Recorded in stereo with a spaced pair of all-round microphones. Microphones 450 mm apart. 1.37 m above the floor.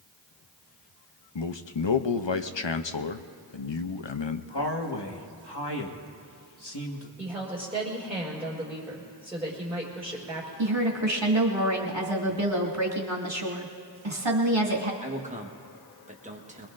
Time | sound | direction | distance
1.4 | a man speaking | 70° left (ahead or behind) | 0.7 m
4.5 | a man speaking | 60° left (ahead or behind) | 1.6 m
7.2 | a woman speaking | 5° right (ahead or behind) | 4.5 m
10.6 | a woman speaking | 75° right (ahead or behind) | 2 m
15.0 | a man speaking | 15° right (ahead or behind) | 1.2 m